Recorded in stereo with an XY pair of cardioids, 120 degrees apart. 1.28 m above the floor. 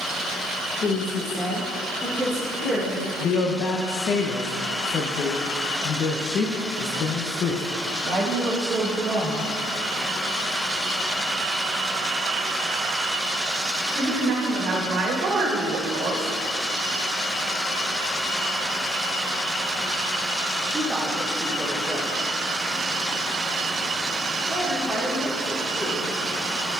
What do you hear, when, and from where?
0.8 s a woman speaking: 50° left, 1.0 m; by 3.1 s 15° right, 3.5 m
3.2 s a man speaking: 50° left, 0.7 m
8.1 s a woman speaking: 40° right, 1.9 m
13.9 s a woman speaking: 60° right, 1.5 m
20.7 s a woman speaking: 15° right, 1.1 m
24.5 s a woman speaking: 20° left, 1.6 m